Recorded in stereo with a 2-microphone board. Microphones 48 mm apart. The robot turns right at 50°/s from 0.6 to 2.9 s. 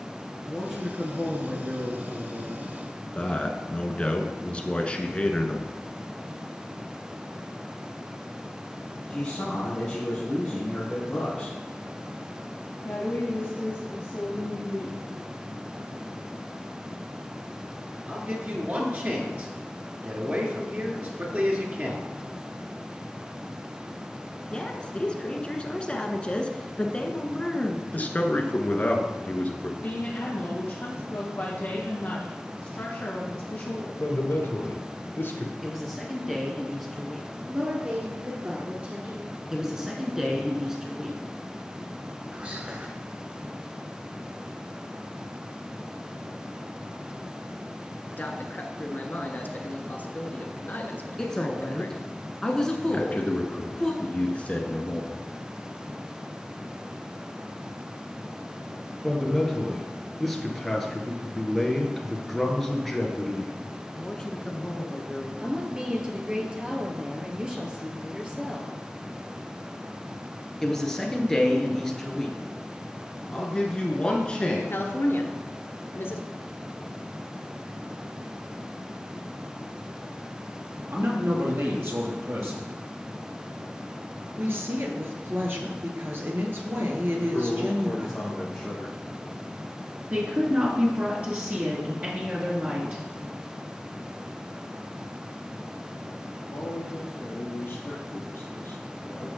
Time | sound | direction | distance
0.5 | a man speaking | 175° right | 1.8 m
3.1 | a man speaking | 25° left (ahead or behind) | 1.1 m
9.1 | a man speaking | 20° left (ahead or behind) | 3.5 m
12.8 | a woman speaking | 50° left (ahead or behind) | 2 m
18.0 | a man speaking | 35° right (ahead or behind) | 2 m
24.5 | a woman speaking | 20° left (ahead or behind) | 1.1 m
27.9 | a man speaking | 30° left (ahead or behind) | 1.3 m
29.8 | a woman speaking | 30° left (ahead or behind) | 5 m
34.0 | a man speaking | 50° left (ahead or behind) | 2 m
35.6 | a man speaking | centre (ahead or behind) | 3 m
37.5 | a woman speaking | 30° right (ahead or behind) | 1.6 m
39.5 | a man speaking | 10° right (ahead or behind) | 1.3 m
42.3 | whispering | 25° right (ahead or behind) | 1.2 m
48.1 | a man speaking | 35° left (ahead or behind) | 1.3 m
51.2 | a woman speaking | 10° left (ahead or behind) | 1.1 m
52.9 | a man speaking | 25° left (ahead or behind) | 1.2 m
59.0 | a man speaking | centre (ahead or behind) | 1.9 m
64.0 | a man speaking | 10° left (ahead or behind) | 1.2 m
65.4 | a woman speaking | 15° right (ahead or behind) | 1.9 m
70.6 | a man speaking | 10° left (ahead or behind) | 1.6 m
73.3 | a man speaking | 20° left (ahead or behind) | 1.3 m
74.7 | a woman speaking | 50° left (ahead or behind) | 1.6 m
80.9 | a man speaking | 60° right (ahead or behind) | 2.5 m
84.4 | a woman speaking | 50° right (ahead or behind) | 2 m
87.2 | a man speaking | 10° left (ahead or behind) | 4 m
90.1 | a woman speaking | 40° right (ahead or behind) | 2 m
96.5 | a man speaking | 50° left (ahead or behind) | 2.5 m